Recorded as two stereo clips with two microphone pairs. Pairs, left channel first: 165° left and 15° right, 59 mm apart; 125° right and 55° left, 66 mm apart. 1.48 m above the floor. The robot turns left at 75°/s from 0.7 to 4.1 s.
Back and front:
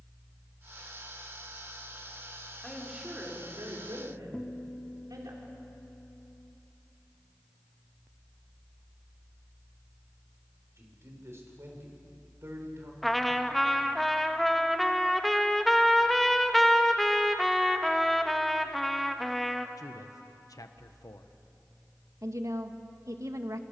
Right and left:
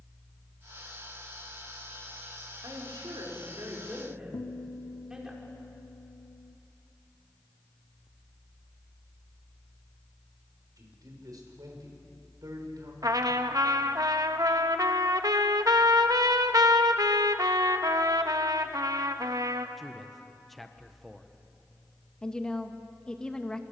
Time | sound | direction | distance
2.6 | a woman speaking | 90° left | 5.5 m
4.3 | a guitar | 120° right | 0.7 m
10.8 | a man speaking | 30° left | 6 m
13.0 | a trumpet | 75° left | 1.3 m
19.8 | a man speaking | 150° left | 1.2 m
22.2 | a woman speaking | 45° right | 1.8 m